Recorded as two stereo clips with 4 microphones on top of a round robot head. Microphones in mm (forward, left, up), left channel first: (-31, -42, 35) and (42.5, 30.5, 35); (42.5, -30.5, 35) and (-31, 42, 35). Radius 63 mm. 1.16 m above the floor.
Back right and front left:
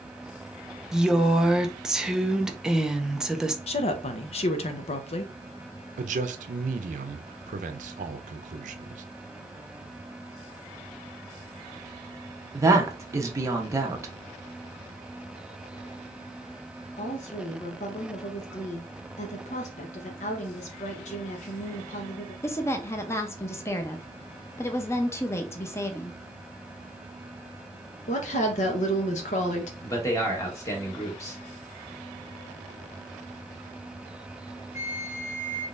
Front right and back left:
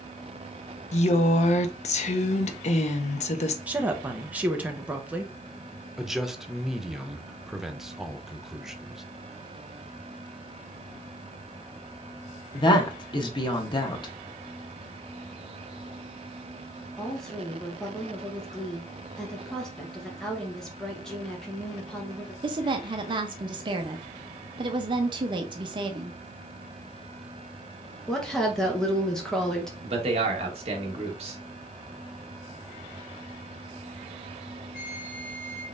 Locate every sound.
0.9 s a woman speaking: 40° right, 0.7 m
3.7 s a woman speaking: 150° right, 0.7 m
6.0 s a man speaking: 50° left, 0.6 m
12.5 s a woman speaking: 10° right, 1.0 m
17.0 s a woman speaking: 130° right, 1.3 m
22.4 s a woman speaking: 165° left, 0.8 m
28.1 s a woman speaking: 130° right, 1.1 m
29.8 s a man speaking: 160° left, 1.4 m
34.7 s a flute: 155° right, 2.5 m